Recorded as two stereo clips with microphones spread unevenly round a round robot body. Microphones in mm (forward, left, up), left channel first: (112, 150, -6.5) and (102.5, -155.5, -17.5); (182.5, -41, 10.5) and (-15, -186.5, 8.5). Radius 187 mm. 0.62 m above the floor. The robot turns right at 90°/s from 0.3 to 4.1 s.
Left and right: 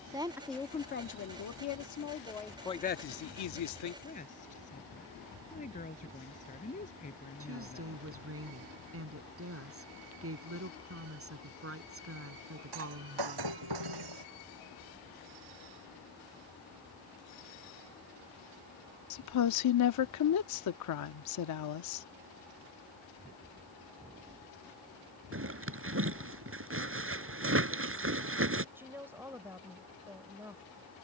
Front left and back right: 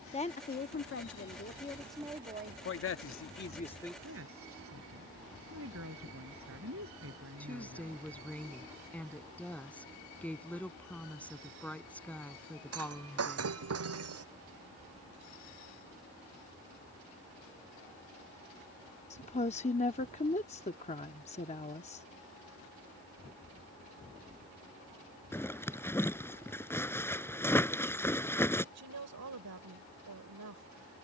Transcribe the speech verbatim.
Then I see open French window appeared a small boy. Quite that is the easiest thing. Rest, my girls are going to start a newspaper in Tuesday was rainy, and at dusk gave little promise of a bright sky for the following day. Suppose he never commits the crime, said Alice. She knows all about me, or enough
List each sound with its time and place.
0.1 s a woman speaking: 20° right; by 2.5 s straight behind
2.6 s a man speaking: 10° left; by 3.9 s 125° left
4.0 s a woman speaking: 155° left; by 8.1 s 160° left
7.4 s a woman speaking: 50° right
12.7 s breaking glass: 125° right
19.1 s a woman speaking: 100° left
25.3 s a zipper: 45° right
28.8 s a woman speaking: 175° right